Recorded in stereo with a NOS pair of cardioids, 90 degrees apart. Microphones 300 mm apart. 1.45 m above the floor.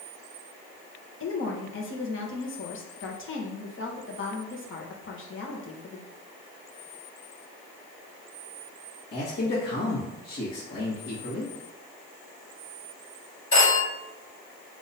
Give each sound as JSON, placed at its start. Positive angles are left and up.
{"t": 1.2, "sound": "a woman speaking", "azimuth_deg": 40, "distance_m": 1.4}
{"t": 9.1, "sound": "a man speaking", "azimuth_deg": 45, "distance_m": 1.6}
{"t": 13.5, "sound": "a phone ringing", "azimuth_deg": 40, "distance_m": 2.5}